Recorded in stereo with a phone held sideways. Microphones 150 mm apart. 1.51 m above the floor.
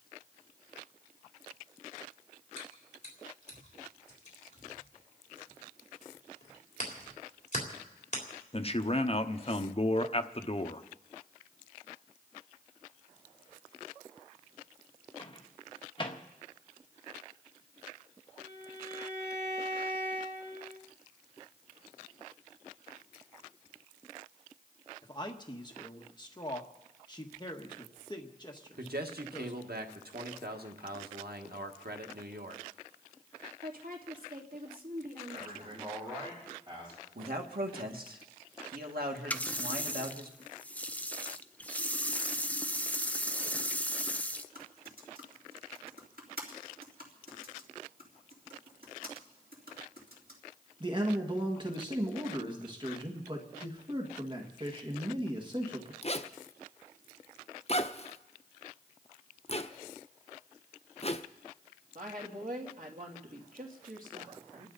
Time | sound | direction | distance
2.6 | chewing | 50° left (ahead or behind) | 3.5 m
8.5 | a man speaking | 40° left (ahead or behind) | 0.9 m
15.2 | a microwave | 35° left (ahead or behind) | 1.4 m
18.4 | a violin | 65° right (ahead or behind) | 2.5 m
25.0 | a man speaking | 30° left (ahead or behind) | 1.4 m
28.8 | a man speaking | 85° right | 1.6 m
33.6 | a woman speaking | 65° right (ahead or behind) | 2.5 m
35.3 | a man speaking | 35° right (ahead or behind) | 9 m
37.1 | a man speaking | 75° right (ahead or behind) | 2.0 m
39.3 | a running tap | 10° left (ahead or behind) | 0.6 m
44.5 | typing on a keyboard | 75° right (ahead or behind) | 3 m
50.8 | a man speaking | 30° right (ahead or behind) | 1.9 m
56.0 | a zipper | 45° left (ahead or behind) | 0.7 m
62.0 | a woman speaking | 65° right (ahead or behind) | 3 m